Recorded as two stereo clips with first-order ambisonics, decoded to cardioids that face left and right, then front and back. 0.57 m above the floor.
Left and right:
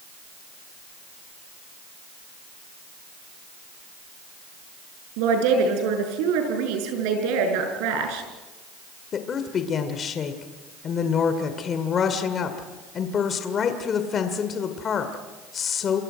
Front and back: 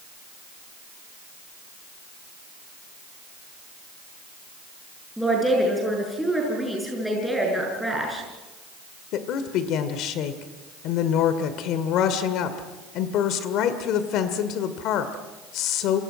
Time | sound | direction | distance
5.2 | a woman speaking | 90° right | 6.5 m
9.1 | a woman speaking | 30° left | 1.9 m